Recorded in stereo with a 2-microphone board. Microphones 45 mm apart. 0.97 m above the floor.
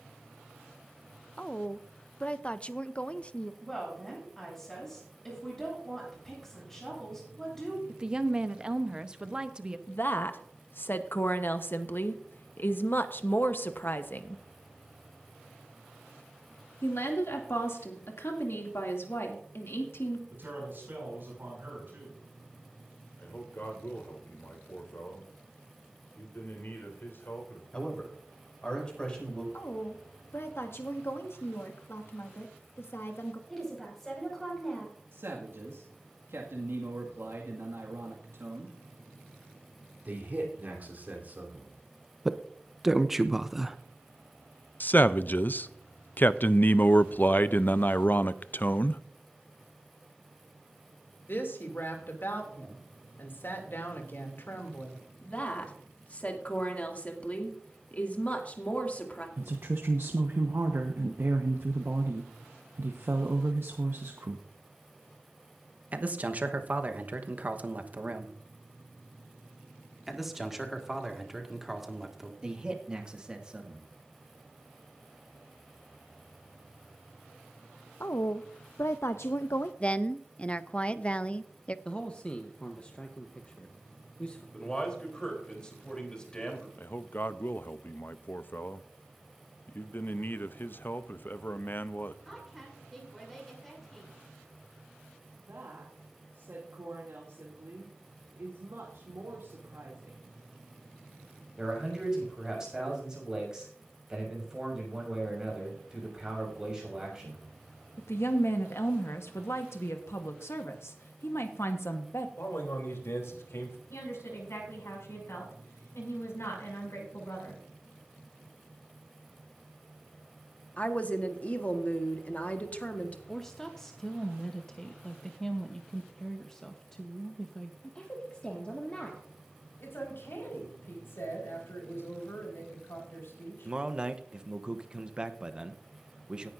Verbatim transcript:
Oh, but I thought you weren't going to. Well then, I says, if we don't want picks and shovels, what do? If the young man at Elmhurst would like to be a... That, said Coronel simply, is much more surprising. He landed at Boston, accompanied by his wife, in eighteen... The terrible spell was upon her, too. I hope God will help you, my poor fellow. You've been in need of his help. However, our expression will... Oh, but I thought you weren't going to New York, laughed Margaret. Besides, I'm going... It is about seven o'clock now. Savages, Captain Nemo replied in an ironic tone. They hit, Naxos said suddenly. But don't you bother. Savages, Captain Nemo replied in an ironic tone. This he wrapped about him and sat down again, trembling. That, said Coronel simply, is much more surprising. And Sir Tristram smote him harder and bare him through the body, and he fell over his horse's croup. At this juncture, her father entered, and Carleton left the room. At this juncture, her father entered, and Carleton left the room. They hit, Naxos said suddenly. Oh, but I thought you weren't going. Then, in our quiet valley, there... The whole scene formed a striking picture. Who's... And why has Gaucourt been supporting this damper? I hope God will help you, my poor fellow. You've been in need of his help if ever a man was. I can't think where they get their teeth. That, said Coronel simply, is much more surprising. There are hundreds and perhaps thousands of lakes that have been formed in one way or another through the power of glacial action. If the young man of Elmhurst would like to be of public service, he might find some better. Following on these dances came... He understood exactly how she had felt, and he was not an ungrateful brother. I was in an evil mood, and I determined... Or stop still and meditate, like the Hamlet you compare yourself to. If I... Everything stands on the map. It's uncanny, Pete said, after it was over and they could caught their speech. Tomorrow night, if Mokoki comes back by then, we shall...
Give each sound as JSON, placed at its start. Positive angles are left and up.
{"t": 1.4, "sound": "a woman speaking", "side_deg": 25, "distance_m": 0.6}
{"t": 3.6, "sound": "a woman speaking", "side_deg": 5, "distance_m": 7.5}
{"t": 7.9, "sound": "a woman speaking", "side_deg": -20, "distance_m": 0.9}
{"t": 9.9, "sound": "a woman speaking", "side_deg": 50, "distance_m": 1.0}
{"t": 16.8, "sound": "a woman speaking", "side_deg": 65, "distance_m": 2.5}
{"t": 20.3, "sound": "a man speaking", "side_deg": -50, "distance_m": 6.5}
{"t": 23.2, "sound": "a man speaking", "side_deg": 50, "distance_m": 4.5}
{"t": 27.7, "sound": "a man speaking", "side_deg": 20, "distance_m": 5.5}
{"t": 29.5, "sound": "a woman speaking", "side_deg": 65, "distance_m": 1.8}
{"t": 33.5, "sound": "a woman speaking", "side_deg": 0, "distance_m": 5.5}
{"t": 35.1, "sound": "a man speaking", "side_deg": -65, "distance_m": 1.9}
{"t": 40.0, "sound": "a man speaking", "side_deg": -40, "distance_m": 3.5}
{"t": 42.2, "sound": "a man speaking", "side_deg": -5, "distance_m": 0.6}
{"t": 44.8, "sound": "a man speaking", "side_deg": 45, "distance_m": 0.5}
{"t": 51.3, "sound": "a woman speaking", "side_deg": 55, "distance_m": 2.5}
{"t": 55.2, "sound": "a woman speaking", "side_deg": 35, "distance_m": 2.5}
{"t": 59.4, "sound": "a woman speaking", "side_deg": -60, "distance_m": 1.1}
{"t": 65.9, "sound": "a man speaking", "side_deg": -35, "distance_m": 1.1}
{"t": 70.1, "sound": "a man speaking", "side_deg": -5, "distance_m": 1.9}
{"t": 72.4, "sound": "a man speaking", "side_deg": -20, "distance_m": 1.9}
{"t": 78.0, "sound": "a woman speaking", "side_deg": 70, "distance_m": 0.6}
{"t": 79.8, "sound": "a woman speaking", "side_deg": 25, "distance_m": 0.6}
{"t": 81.8, "sound": "a man speaking", "side_deg": 25, "distance_m": 0.9}
{"t": 84.5, "sound": "a man speaking", "side_deg": 20, "distance_m": 3.5}
{"t": 86.8, "sound": "a man speaking", "side_deg": 50, "distance_m": 0.6}
{"t": 92.2, "sound": "a woman speaking", "side_deg": 0, "distance_m": 6.5}
{"t": 95.4, "sound": "a woman speaking", "side_deg": -70, "distance_m": 2.5}
{"t": 101.6, "sound": "a man speaking", "side_deg": -15, "distance_m": 6.5}
{"t": 108.0, "sound": "a woman speaking", "side_deg": 70, "distance_m": 1.2}
{"t": 112.4, "sound": "a man speaking", "side_deg": 75, "distance_m": 3.5}
{"t": 113.9, "sound": "a woman speaking", "side_deg": 75, "distance_m": 6.5}
{"t": 120.8, "sound": "a woman speaking", "side_deg": 30, "distance_m": 1.4}
{"t": 123.3, "sound": "a woman speaking", "side_deg": 10, "distance_m": 0.9}
{"t": 127.8, "sound": "a woman speaking", "side_deg": 25, "distance_m": 1.9}
{"t": 129.8, "sound": "a woman speaking", "side_deg": 60, "distance_m": 4.5}
{"t": 133.7, "sound": "a man speaking", "side_deg": -20, "distance_m": 0.8}